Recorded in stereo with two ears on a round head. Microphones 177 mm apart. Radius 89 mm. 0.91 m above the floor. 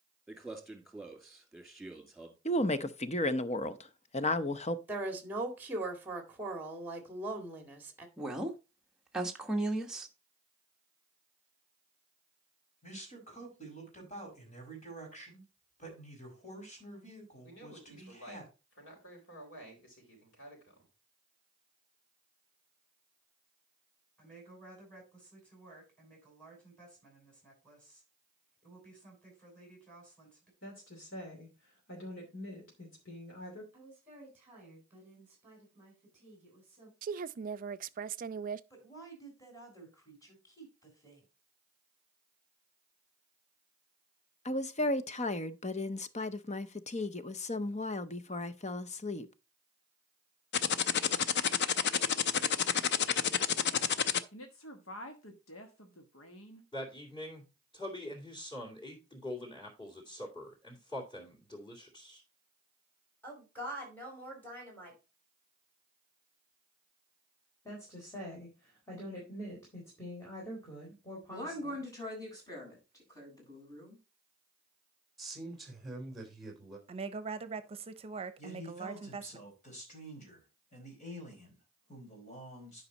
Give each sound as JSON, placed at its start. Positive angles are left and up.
{"t": 0.3, "sound": "a man speaking", "side_deg": 0, "distance_m": 2.5}
{"t": 2.5, "sound": "a woman speaking", "side_deg": 35, "distance_m": 0.7}
{"t": 4.9, "sound": "a woman speaking", "side_deg": -10, "distance_m": 2.0}
{"t": 8.2, "sound": "a woman speaking", "side_deg": -5, "distance_m": 1.3}
{"t": 12.8, "sound": "a man speaking", "side_deg": 35, "distance_m": 5.5}
{"t": 17.4, "sound": "a man speaking", "side_deg": 70, "distance_m": 4.5}
{"t": 24.2, "sound": "a woman speaking", "side_deg": 5, "distance_m": 7.0}
{"t": 30.6, "sound": "a woman speaking", "side_deg": 75, "distance_m": 3.0}
{"t": 33.7, "sound": "a woman speaking", "side_deg": -10, "distance_m": 5.0}
{"t": 37.0, "sound": "a woman speaking", "side_deg": -45, "distance_m": 0.5}
{"t": 38.7, "sound": "a woman speaking", "side_deg": 20, "distance_m": 3.0}
{"t": 44.5, "sound": "a woman speaking", "side_deg": 35, "distance_m": 0.6}
{"t": 50.5, "sound": "typing on a keyboard", "side_deg": 60, "distance_m": 0.5}
{"t": 54.3, "sound": "a woman speaking", "side_deg": 75, "distance_m": 1.3}
{"t": 56.7, "sound": "a man speaking", "side_deg": 25, "distance_m": 2.5}
{"t": 63.2, "sound": "a woman speaking", "side_deg": 10, "distance_m": 5.5}
{"t": 67.7, "sound": "a woman speaking", "side_deg": 15, "distance_m": 4.0}
{"t": 71.3, "sound": "a woman speaking", "side_deg": 15, "distance_m": 7.0}
{"t": 75.2, "sound": "a man speaking", "side_deg": 0, "distance_m": 3.5}
{"t": 76.9, "sound": "a woman speaking", "side_deg": -30, "distance_m": 0.9}
{"t": 78.4, "sound": "a man speaking", "side_deg": 35, "distance_m": 4.5}